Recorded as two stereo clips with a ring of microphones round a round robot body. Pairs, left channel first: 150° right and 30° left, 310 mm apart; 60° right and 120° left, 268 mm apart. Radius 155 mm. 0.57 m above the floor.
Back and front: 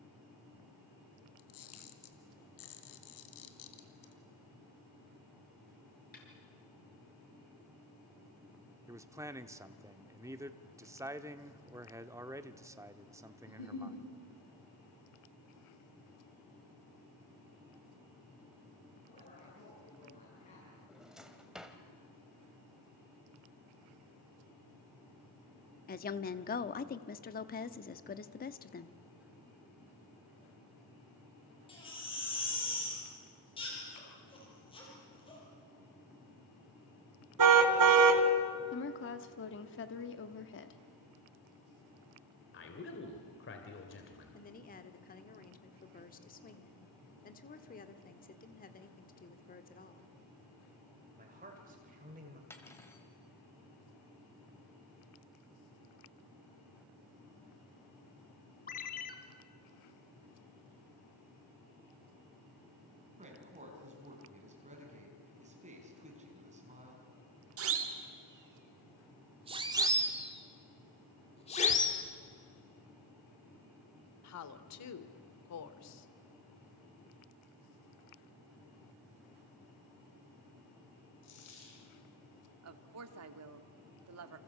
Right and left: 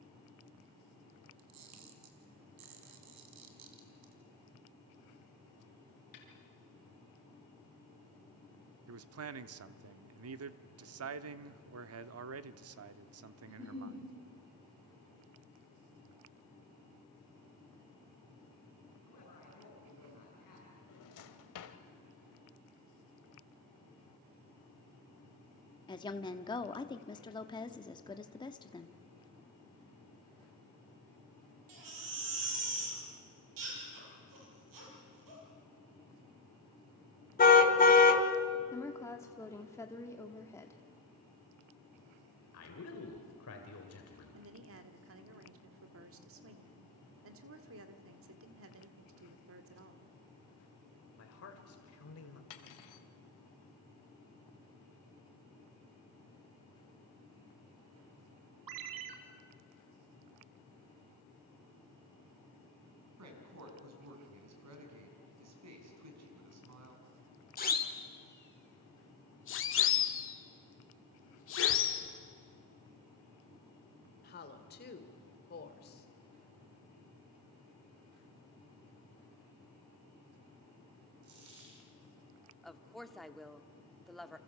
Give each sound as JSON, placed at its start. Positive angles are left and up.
{"t": 1.4, "sound": "a camera shutter", "azimuth_deg": 165, "distance_m": 2.5}
{"t": 6.1, "sound": "a snare drum", "azimuth_deg": -90, "distance_m": 6.0}
{"t": 8.9, "sound": "a man speaking", "azimuth_deg": 110, "distance_m": 1.0}
{"t": 13.5, "sound": "a giggle", "azimuth_deg": -140, "distance_m": 9.0}
{"t": 19.1, "sound": "a man speaking", "azimuth_deg": -80, "distance_m": 8.0}
{"t": 20.9, "sound": "a drawer", "azimuth_deg": -60, "distance_m": 1.7}
{"t": 25.9, "sound": "a woman speaking", "azimuth_deg": -120, "distance_m": 0.9}
{"t": 31.7, "sound": "a baby crying", "azimuth_deg": 135, "distance_m": 7.5}
{"t": 37.4, "sound": "a car horn", "azimuth_deg": 0, "distance_m": 2.0}
{"t": 38.7, "sound": "a woman speaking", "azimuth_deg": -135, "distance_m": 1.1}
{"t": 42.5, "sound": "a man speaking", "azimuth_deg": -100, "distance_m": 2.5}
{"t": 44.3, "sound": "a woman speaking", "azimuth_deg": 150, "distance_m": 1.7}
{"t": 51.2, "sound": "a man speaking", "azimuth_deg": -35, "distance_m": 2.5}
{"t": 52.5, "sound": "cutlery clinking", "azimuth_deg": -65, "distance_m": 2.0}
{"t": 58.7, "sound": "a ringtone", "azimuth_deg": 145, "distance_m": 2.0}
{"t": 63.2, "sound": "a woman speaking", "azimuth_deg": 100, "distance_m": 5.0}
{"t": 67.6, "sound": "a siren", "azimuth_deg": -10, "distance_m": 2.5}
{"t": 74.2, "sound": "a woman speaking", "azimuth_deg": -115, "distance_m": 1.8}
{"t": 81.2, "sound": "a dropped coin", "azimuth_deg": 170, "distance_m": 8.0}
{"t": 82.6, "sound": "a woman speaking", "azimuth_deg": 30, "distance_m": 1.5}